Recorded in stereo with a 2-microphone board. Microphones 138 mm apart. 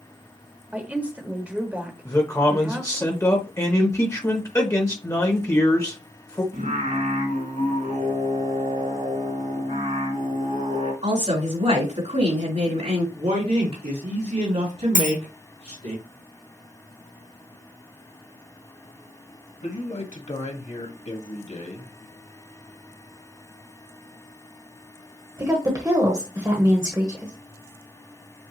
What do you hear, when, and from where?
0.7 s a woman speaking: 10° right (ahead or behind), 1.0 m
2.0 s a man speaking: 20° left (ahead or behind), 0.8 m
6.5 s singing: 75° right (ahead or behind), 3 m
11.0 s a woman speaking: 60° right (ahead or behind), 3 m
13.2 s a man speaking: 65° right (ahead or behind), 2.5 m
14.9 s a dropped coin: 75° right (ahead or behind), 2.5 m
19.6 s a man speaking: 60° left (ahead or behind), 1.8 m
25.4 s a woman speaking: 25° right (ahead or behind), 1.1 m